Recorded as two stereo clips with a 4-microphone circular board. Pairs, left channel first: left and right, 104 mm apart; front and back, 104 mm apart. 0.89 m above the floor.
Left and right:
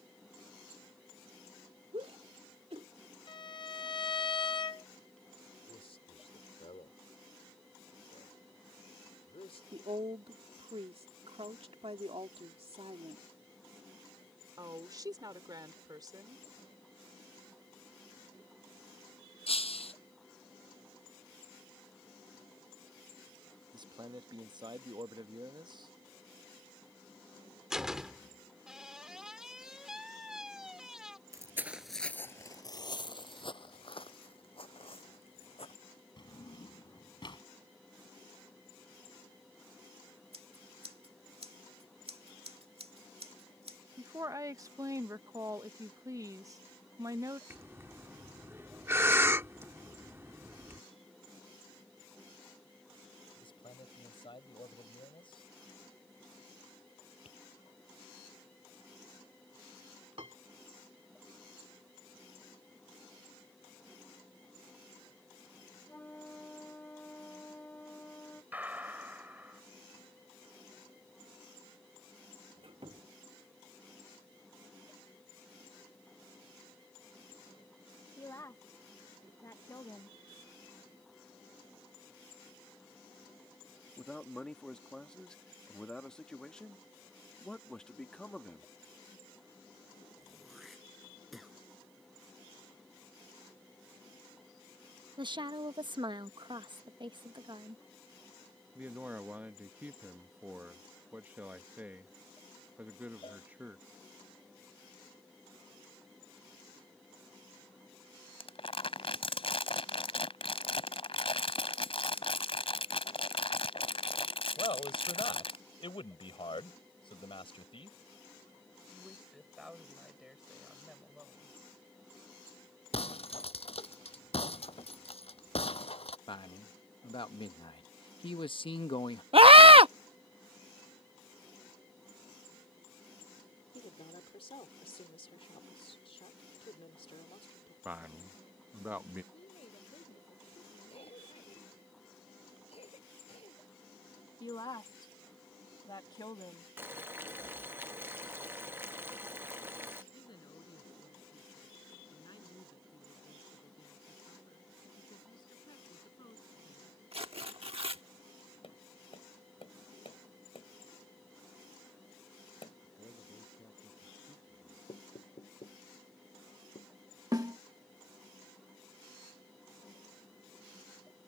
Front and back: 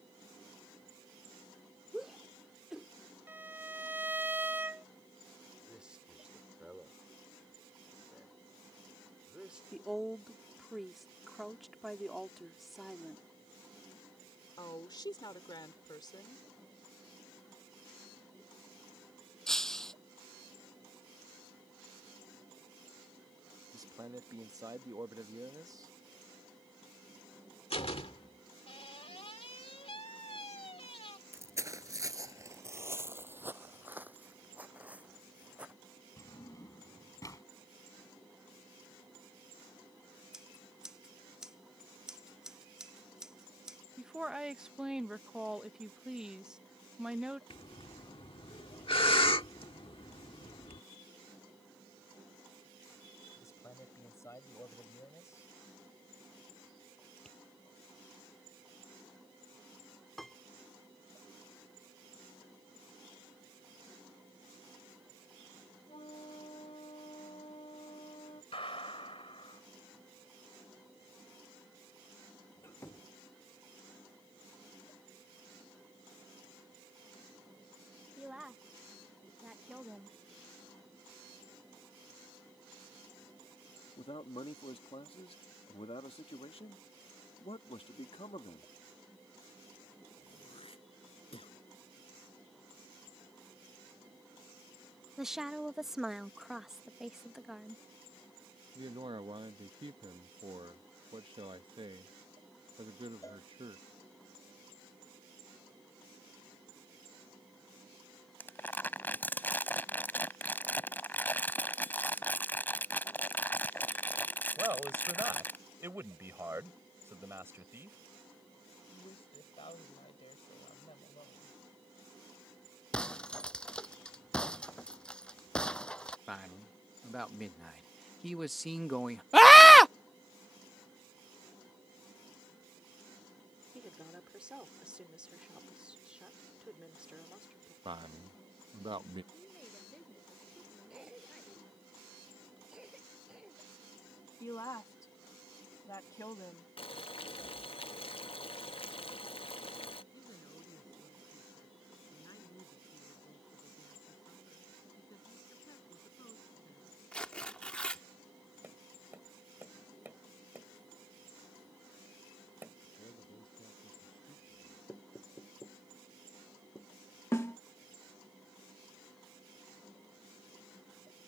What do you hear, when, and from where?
1.9 s a shout: 95° right
3.3 s a violin: 110° left
5.7 s a man speaking: 100° left
9.7 s a woman speaking: 90° right
14.6 s a woman speaking: 45° right
19.5 s breaking glass: 85° left
23.7 s a man speaking: 130° right
27.7 s a door slam: 5° right
31.3 s footsteps: 130° right; by 35.7 s 105° left
36.2 s a drawer: 55° left
40.3 s scissors: 95° right
44.0 s a woman speaking: 105° right
47.5 s breathing: 25° right
53.3 s a man speaking: 60° left
57.2 s tapping: 85° left
60.2 s a piano: 90° right
65.9 s a flute: 15° left
68.5 s a gunshot: 15° right
72.6 s a squeak: 60° right
78.2 s a woman speaking: 110° left
84.0 s a man speaking: 10° left
90.2 s throat clearing: straight ahead
95.2 s a woman speaking: 95° right
98.8 s a man speaking: 160° right
103.2 s a cowbell: 55° left
108.4 s crumpling: 70° left
114.6 s a man speaking: 115° left
118.9 s a woman speaking: 5° right
122.9 s breaking glass: 80° left
126.3 s a man speaking: 90° left
129.3 s a scream: 90° right
133.7 s a woman speaking: 100° left
137.8 s a man speaking: 160° right
139.3 s a woman speaking: 85° left
140.9 s a cough: 100° left
144.4 s a woman speaking: 50° left
146.8 s boiling: 20° right
150.1 s a woman speaking: 50° left
157.1 s tearing paper: 80° right
158.6 s tapping: 110° left
162.8 s a man speaking: 30° left
164.9 s knocking: 80° left
167.3 s a snare drum: 55° right